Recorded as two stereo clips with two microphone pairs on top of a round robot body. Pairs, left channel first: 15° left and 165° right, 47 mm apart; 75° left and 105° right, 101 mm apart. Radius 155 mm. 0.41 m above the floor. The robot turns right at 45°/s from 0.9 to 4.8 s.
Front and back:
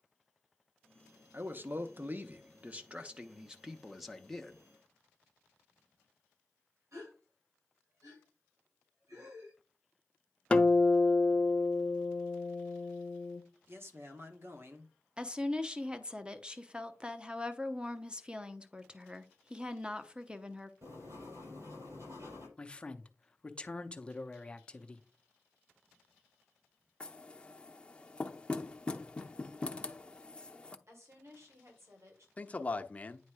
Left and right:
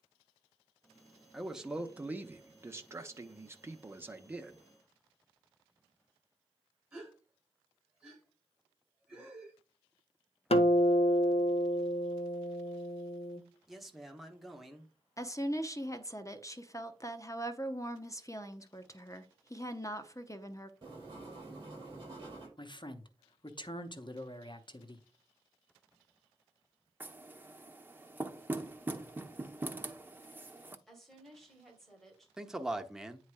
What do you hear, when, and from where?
1.3 s a man speaking: 175° left, 0.9 m; by 4.6 s 40° right, 0.9 m
6.9 s a gasp: 175° left, 3 m
10.5 s a guitar: 75° left, 1.0 m
13.7 s a man speaking: 170° left, 1.5 m
15.2 s a woman speaking: 120° left, 1.0 m
20.8 s writing: 155° right, 5 m
22.6 s a man speaking: 60° left, 1.1 m
27.0 s knocking: 40° right, 0.9 m
30.9 s a woman speaking: 165° left, 2.5 m
32.4 s a man speaking: 25° right, 1.1 m